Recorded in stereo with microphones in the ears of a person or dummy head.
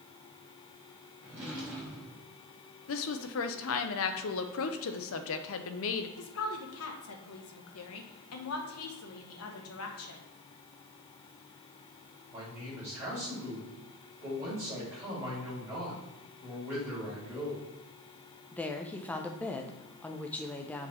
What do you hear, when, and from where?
1.2 s a drawer: 5° right (ahead or behind), 0.8 m
2.9 s a woman speaking: 75° left (ahead or behind), 0.8 m
6.2 s a woman speaking: 85° left, 1.4 m
12.3 s a man speaking: 15° right (ahead or behind), 3 m
18.5 s a woman speaking: 10° left (ahead or behind), 0.8 m